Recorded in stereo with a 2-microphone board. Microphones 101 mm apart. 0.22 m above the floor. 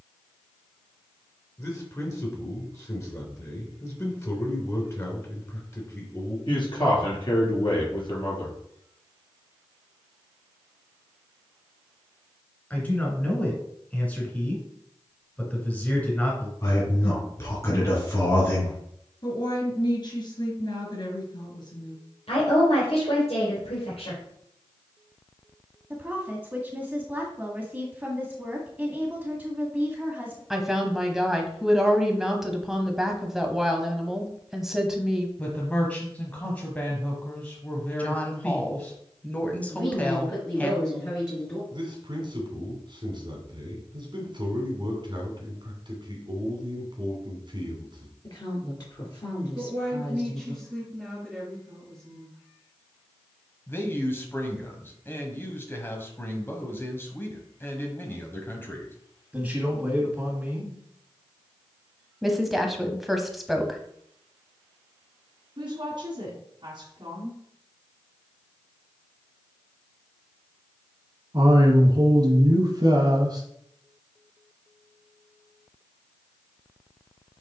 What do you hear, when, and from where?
1.6 s a man speaking: 30° left (ahead or behind), 3 m
6.5 s a man speaking: 50° left (ahead or behind), 3.5 m
12.7 s a man speaking: 15° left (ahead or behind), 2.5 m
16.6 s a man speaking: 35° left (ahead or behind), 4 m
19.2 s a woman speaking: 50° left (ahead or behind), 2.5 m
22.3 s a woman speaking: 75° left (ahead or behind), 4.5 m
25.9 s a woman speaking: 15° right (ahead or behind), 1.5 m
30.5 s a woman speaking: 5° right (ahead or behind), 1.1 m
35.4 s a man speaking: 15° left (ahead or behind), 1.2 m
38.0 s a woman speaking: 15° left (ahead or behind), 1.2 m
39.7 s a woman speaking: 40° left (ahead or behind), 2.5 m
41.7 s a man speaking: 50° right (ahead or behind), 2.5 m
48.2 s a woman speaking: 45° left (ahead or behind), 3.5 m
49.5 s a woman speaking: 10° right (ahead or behind), 2.5 m
53.7 s a man speaking: 20° left (ahead or behind), 1.5 m
59.3 s a man speaking: 15° right (ahead or behind), 1.6 m
62.2 s a woman speaking: centre (ahead or behind), 1.0 m
65.6 s a woman speaking: 50° right (ahead or behind), 2 m
71.3 s a man speaking: 45° right (ahead or behind), 1.3 m